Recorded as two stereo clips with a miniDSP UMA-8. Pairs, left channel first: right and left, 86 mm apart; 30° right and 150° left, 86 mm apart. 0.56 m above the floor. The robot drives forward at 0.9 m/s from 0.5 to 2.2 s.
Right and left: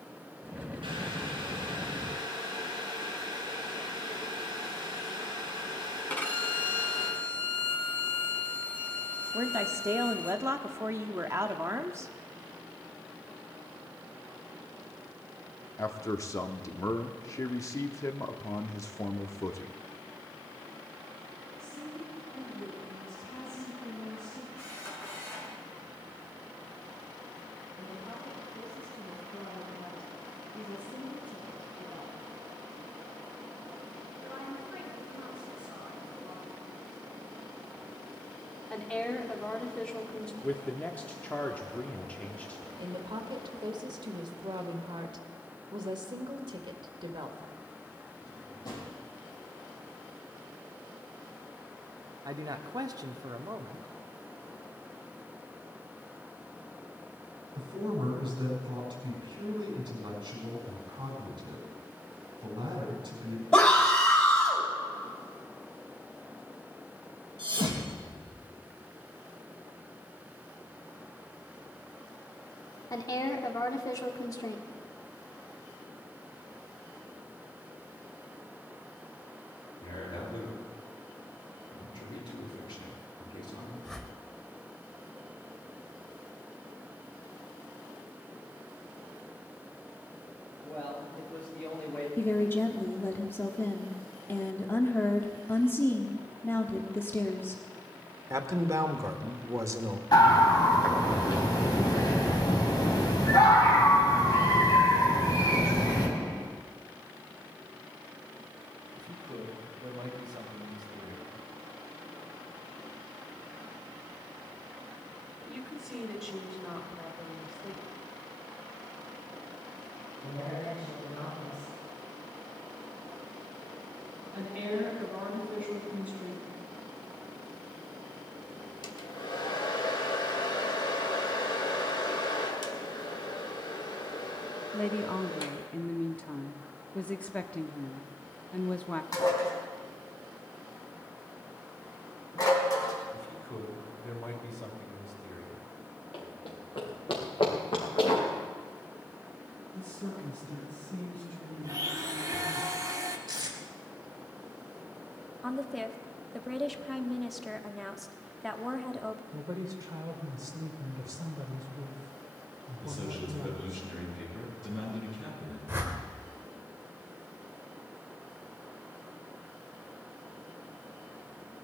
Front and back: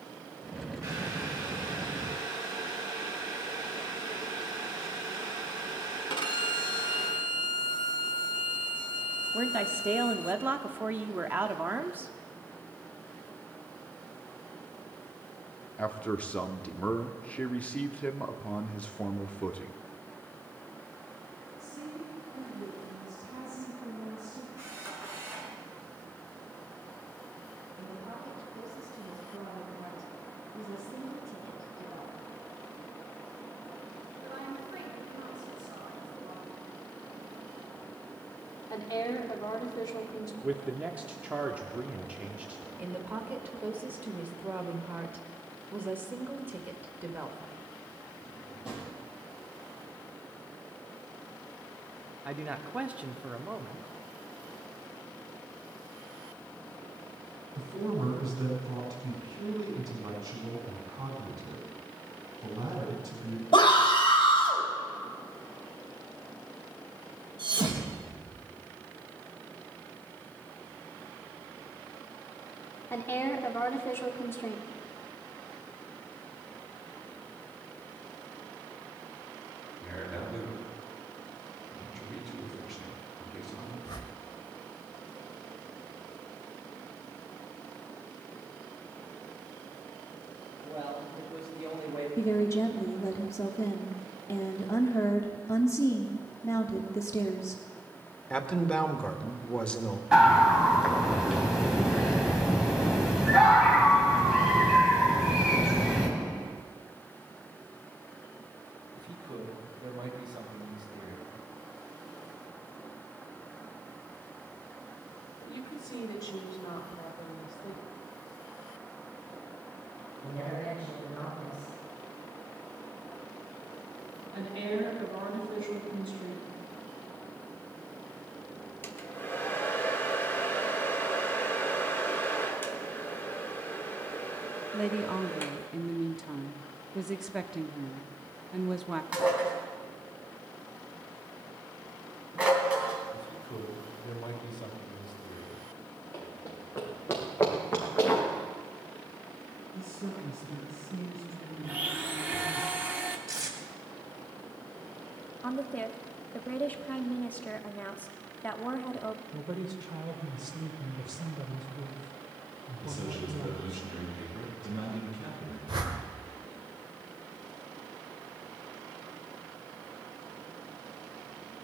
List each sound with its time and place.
0.8 s boiling: 105° left, 4 m; by 7.1 s 120° left, 4.5 m
6.1 s a violin: 20° right, 1.2 m
9.3 s a woman speaking: 105° left, 0.8 m
15.8 s a man speaking: 95° right, 0.9 m
21.6 s a woman speaking: 170° right, 4.5 m
24.6 s a camera shutter: 150° right, 7 m
27.7 s a woman speaking: 165° right, 8.5 m
34.2 s a woman speaking: 170° left, 6.5 m
38.7 s a woman speaking: 15° right, 1.2 m
40.4 s a man speaking: 150° right, 0.9 m
42.8 s a woman speaking: 85° left, 1.6 m
48.2 s a drawer: 130° right, 6.5 m
52.2 s a man speaking: 80° left, 0.9 m
57.5 s a man speaking: 120° left, 6.5 m
63.5 s a scream: 25° right, 3 m
67.4 s a thud: 120° left, 2.5 m
72.9 s a woman speaking: 80° right, 1.4 m
79.8 s a man speaking: 125° right, 8.5 m
83.8 s a whoosh: 5° right, 1.2 m
90.6 s a man speaking: 165° right, 8.5 m
92.2 s a woman speaking: 50° right, 1.1 m
98.3 s a man speaking: 45° left, 1.3 m
100.1 s a scream: 130° right, 4.5 m
108.9 s a man speaking: 125° left, 3 m
115.4 s a woman speaking: straight ahead, 2.0 m
120.2 s a woman speaking: 130° right, 7 m
124.3 s a woman speaking: 160° left, 5.5 m
128.8 s a hair dryer: 90° right, 1.0 m
134.7 s a woman speaking: 135° right, 0.6 m
139.1 s dishes clattering: 135° right, 3.5 m
143.1 s a man speaking: 35° right, 3 m
146.1 s running footsteps: 90° right, 3.5 m; by 148.3 s 100° right, 4.5 m
149.7 s a man speaking: 155° right, 6.5 m
151.6 s a blender: 95° left, 1.5 m
153.3 s tape being pulled: 115° left, 1.9 m
155.4 s a woman speaking: 5° left, 0.9 m
159.3 s a woman speaking: 130° left, 2 m
162.8 s a man speaking: straight behind, 8.5 m
165.7 s a whoosh: 150° left, 2.0 m